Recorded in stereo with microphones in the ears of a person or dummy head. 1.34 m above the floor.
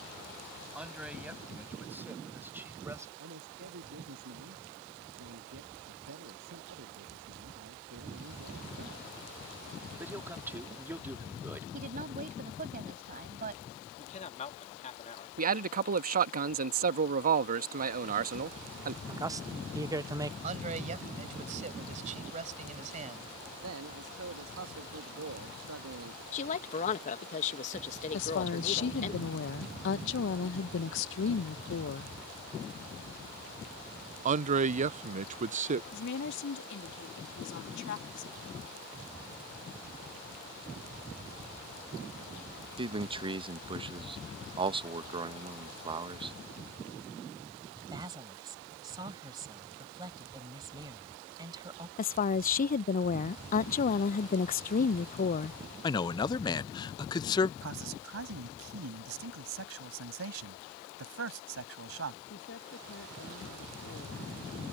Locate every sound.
0.8 s a man speaking: 10° right (ahead or behind); by 3.1 s 20° right (ahead or behind)
3.2 s a man speaking: 65° right (ahead or behind)
10.0 s a man speaking: 5° right (ahead or behind)
11.7 s a woman speaking: 40° right (ahead or behind)
14.0 s a man speaking: 45° left (ahead or behind)
15.4 s a man speaking: 50° right (ahead or behind)
19.1 s a man speaking: 20° right (ahead or behind)
20.4 s a man speaking: 35° right (ahead or behind)
23.6 s a man speaking: 75° right (ahead or behind)
26.3 s a woman speaking: 45° left (ahead or behind)
28.1 s a woman speaking: 75° left (ahead or behind)
34.2 s a man speaking: 45° right (ahead or behind)
35.9 s a woman speaking: 60° left (ahead or behind)
42.8 s a man speaking: 30° right (ahead or behind)
47.8 s a woman speaking: 15° right (ahead or behind)
52.0 s a woman speaking: 40° left (ahead or behind)
55.8 s a man speaking: 30° left (ahead or behind)
57.6 s a man speaking: 85° right
62.3 s a woman speaking: 70° left (ahead or behind)